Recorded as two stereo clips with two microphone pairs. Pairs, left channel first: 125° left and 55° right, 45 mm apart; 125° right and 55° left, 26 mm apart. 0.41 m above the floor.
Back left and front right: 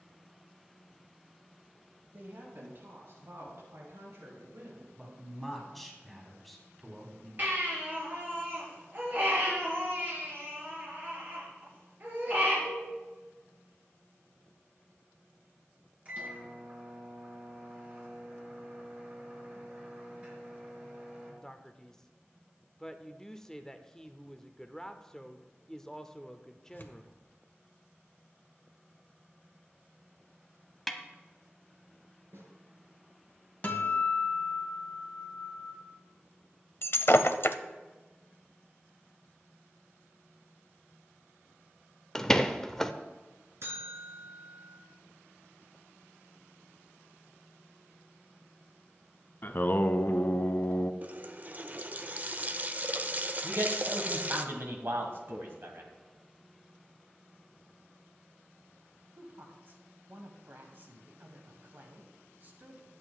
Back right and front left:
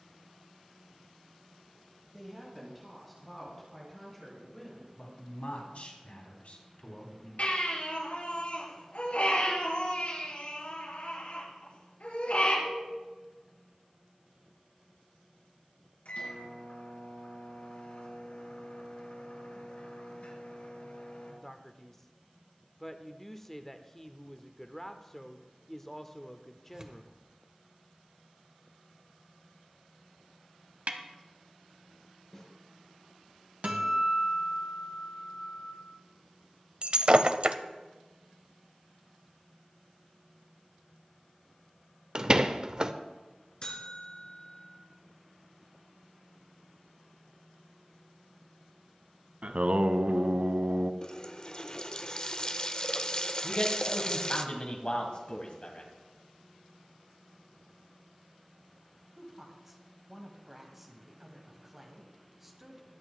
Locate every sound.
2.1 s a woman speaking: 30° right, 2.5 m; by 4.9 s 45° right, 6 m
5.0 s a man speaking: 150° right, 3 m
7.4 s a baby crying: 100° right, 6 m
12.7 s a cowbell: 55° right, 4 m
16.1 s a microwave: 115° right, 4.5 m
21.4 s a man speaking: 170° left, 0.8 m
26.7 s tearing paper: 105° left, 1.2 m
30.9 s a snare drum: 40° left, 1.0 m
32.3 s a snare drum: 50° right, 4 m
33.6 s a guitar: 70° left, 2 m
36.8 s breaking glass: 100° left, 0.6 m
42.1 s a door slam: 55° left, 0.7 m
43.6 s a buzzer: 75° right, 3.5 m
49.4 s singing: 85° left, 0.6 m
51.0 s a running tap: 80° right, 0.8 m
53.4 s a man speaking: 80° right, 2 m
59.2 s a woman speaking: 20° right, 2.5 m